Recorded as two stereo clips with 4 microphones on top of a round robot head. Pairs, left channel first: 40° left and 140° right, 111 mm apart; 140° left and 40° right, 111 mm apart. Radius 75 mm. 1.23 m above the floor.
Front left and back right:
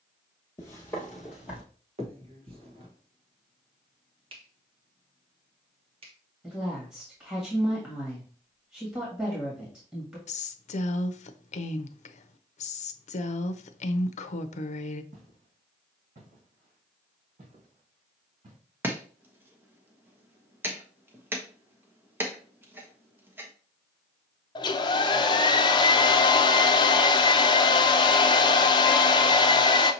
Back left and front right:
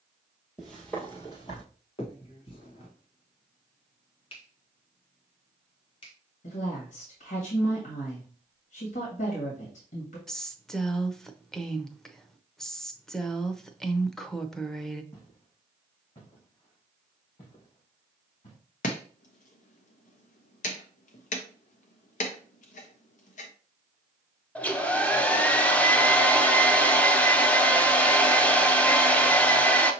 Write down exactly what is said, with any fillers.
At last, catching my eye, she thought better of it and Stealth Incorporated. Stealth Incorporated.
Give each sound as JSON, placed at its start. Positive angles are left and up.
{"t": 0.6, "sound": "footsteps", "azimuth_deg": 40, "distance_m": 1.2}
{"t": 2.0, "sound": "a finger snap", "azimuth_deg": 180, "distance_m": 1.4}
{"t": 6.4, "sound": "a woman speaking", "azimuth_deg": 145, "distance_m": 1.9}
{"t": 10.3, "sound": "a woman speaking", "azimuth_deg": 55, "distance_m": 0.7}
{"t": 15.1, "sound": "footsteps", "azimuth_deg": -160, "distance_m": 3.5}
{"t": 18.8, "sound": "chopping", "azimuth_deg": 145, "distance_m": 1.0}
{"t": 24.6, "sound": "a hair dryer", "azimuth_deg": 70, "distance_m": 0.7}